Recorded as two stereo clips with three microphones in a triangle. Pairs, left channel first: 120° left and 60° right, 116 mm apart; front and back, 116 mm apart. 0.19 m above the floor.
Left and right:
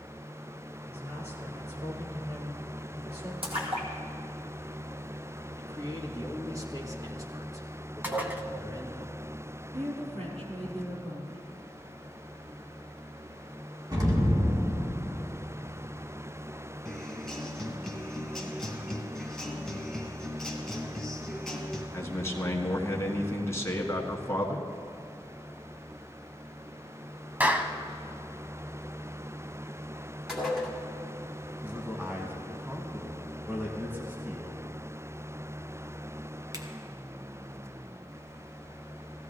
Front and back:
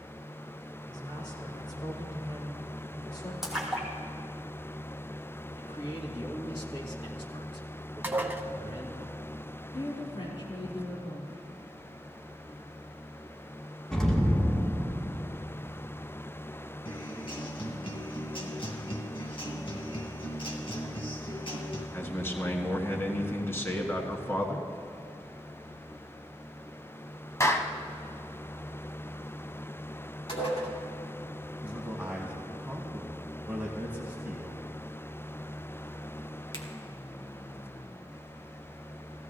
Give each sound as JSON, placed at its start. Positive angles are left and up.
{"t": 0.9, "sound": "a man speaking", "azimuth_deg": -45, "distance_m": 4.5}
{"t": 3.4, "sound": "a splash", "azimuth_deg": -95, "distance_m": 2.5}
{"t": 5.6, "sound": "a man speaking", "azimuth_deg": -15, "distance_m": 2.0}
{"t": 8.0, "sound": "dishes clattering", "azimuth_deg": -120, "distance_m": 0.9}
{"t": 9.7, "sound": "a woman speaking", "azimuth_deg": -40, "distance_m": 4.5}
{"t": 13.9, "sound": "an explosion", "azimuth_deg": -85, "distance_m": 2.0}
{"t": 16.9, "sound": "a guitar", "azimuth_deg": 30, "distance_m": 3.0}
{"t": 21.9, "sound": "a man speaking", "azimuth_deg": 60, "distance_m": 1.6}
{"t": 27.4, "sound": "a clap", "azimuth_deg": -5, "distance_m": 0.9}
{"t": 30.3, "sound": "dishes clattering", "azimuth_deg": 25, "distance_m": 2.5}
{"t": 31.6, "sound": "a man speaking", "azimuth_deg": -115, "distance_m": 1.3}
{"t": 36.5, "sound": "a finger snap", "azimuth_deg": -25, "distance_m": 1.7}